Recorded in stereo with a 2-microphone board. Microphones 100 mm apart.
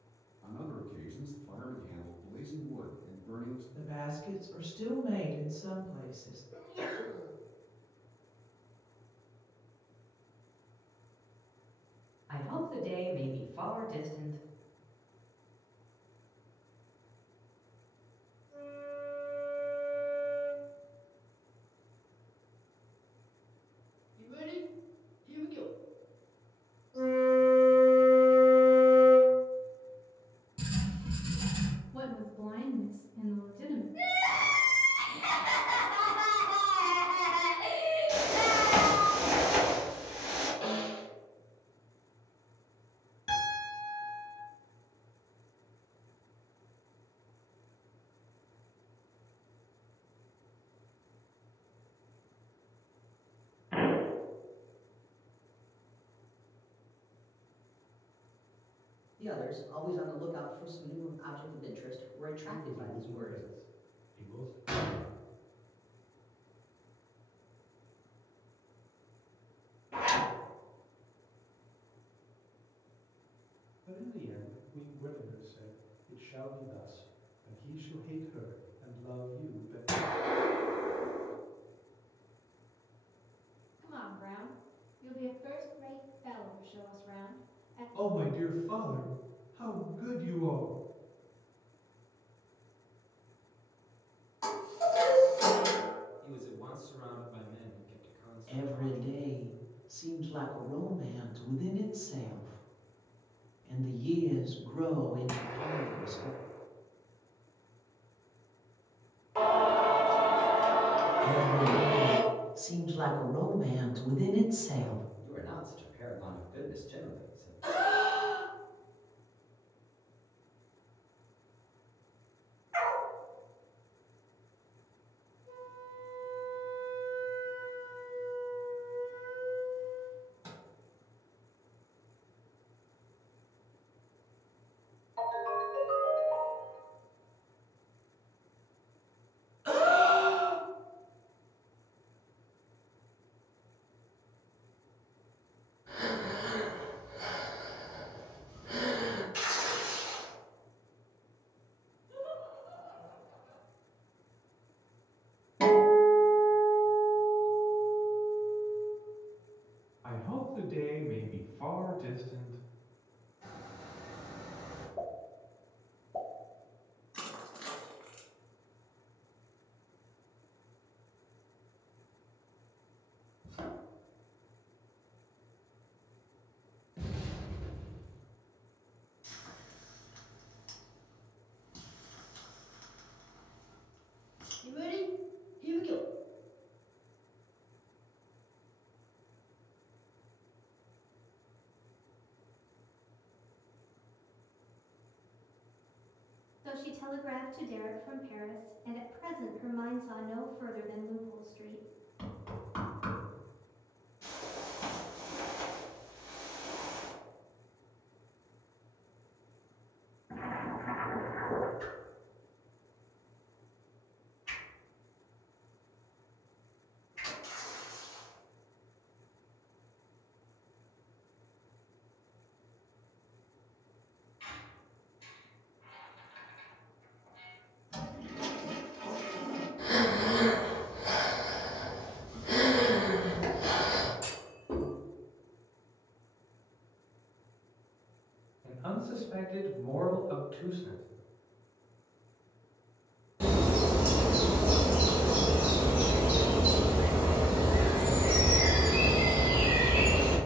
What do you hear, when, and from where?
0.4 s a man speaking: 20° left (ahead or behind), 1.0 m
3.7 s a woman speaking: 30° left (ahead or behind), 1.8 m
6.5 s a sneeze: 10° left (ahead or behind), 1.3 m
12.3 s a man speaking: 15° right (ahead or behind), 1.1 m
18.5 s a flute: 5° left (ahead or behind), 1.5 m
24.2 s a child speaking: 45° left (ahead or behind), 1.4 m
26.9 s a flute: 35° right (ahead or behind), 0.8 m
30.6 s writing: 60° right (ahead or behind), 0.5 m
31.9 s a woman speaking: 15° left (ahead or behind), 0.9 m
33.9 s crying: 30° left (ahead or behind), 1.7 m
38.1 s a whoosh: 10° right (ahead or behind), 1.4 m
40.6 s a snare drum: 75° left (ahead or behind), 0.8 m
43.3 s a piano: 45° left (ahead or behind), 1.4 m
53.7 s a pop: 5° right (ahead or behind), 0.6 m
59.2 s a man speaking: 10° left (ahead or behind), 1.2 m
62.5 s a man speaking: 25° left (ahead or behind), 1.3 m
64.7 s a gunshot: 10° right (ahead or behind), 0.8 m
69.9 s a zipper: 20° right (ahead or behind), 1.3 m
73.8 s a man speaking: 25° right (ahead or behind), 1.0 m
79.9 s a gunshot: 20° left (ahead or behind), 2.0 m
83.8 s a woman speaking: 35° left (ahead or behind), 1.5 m
87.9 s a man speaking: 35° left (ahead or behind), 1.9 m
94.4 s a chime: 40° left (ahead or behind), 0.8 m
96.2 s a man speaking: 20° left (ahead or behind), 2.0 m
98.5 s a woman speaking: 5° left (ahead or behind), 1.0 m
105.3 s a gunshot: 25° left (ahead or behind), 0.5 m
109.3 s singing: 5° left (ahead or behind), 1.4 m
111.2 s a woman speaking: 5° left (ahead or behind), 1.7 m
115.2 s a man speaking: 25° left (ahead or behind), 1.4 m
117.6 s a gasp: 35° left (ahead or behind), 1.4 m
122.7 s a dog barking: 30° right (ahead or behind), 0.7 m
125.5 s a flute: 45° right (ahead or behind), 0.8 m
130.4 s a microwave: 30° right (ahead or behind), 1.3 m
135.2 s a ringtone: 45° left (ahead or behind), 1.5 m
139.7 s a gasp: 15° right (ahead or behind), 1.8 m
145.9 s breathing: 30° left (ahead or behind), 1.9 m
149.3 s tearing paper: 15° right (ahead or behind), 1.7 m
152.1 s laughter: 30° left (ahead or behind), 1.7 m
155.6 s a guitar: 10° left (ahead or behind), 1.3 m
160.0 s a man speaking: 10° left (ahead or behind), 1.7 m
163.4 s a squeak: 25° left (ahead or behind), 1.3 m
165.0 s a pop: 20° right (ahead or behind), 1.4 m
167.1 s crushing: 15° left (ahead or behind), 0.9 m
173.4 s a thud: 70° right (ahead or behind), 0.7 m
177.0 s an explosion: 5° right (ahead or behind), 1.1 m
179.2 s frying: 20° left (ahead or behind), 0.9 m
184.6 s a child speaking: 25° left (ahead or behind), 0.8 m
196.6 s a woman speaking: 35° right (ahead or behind), 1.1 m
202.2 s knocking: 10° left (ahead or behind), 1.7 m
204.2 s a whoosh: 30° left (ahead or behind), 1.8 m
210.3 s boiling: 30° left (ahead or behind), 0.7 m
211.8 s a whoosh: 10° left (ahead or behind), 1.7 m
217.4 s tearing paper: 35° left (ahead or behind), 0.7 m
224.4 s a squeak: 70° left (ahead or behind), 0.9 m
227.9 s a toilet flushing: 5° left (ahead or behind), 1.7 m
229.8 s breathing: 55° left (ahead or behind), 0.8 m
234.2 s a clunk: 30° left (ahead or behind), 1.5 m
238.6 s a man speaking: 20° right (ahead or behind), 1.0 m
243.4 s a bird: 20° right (ahead or behind), 1.0 m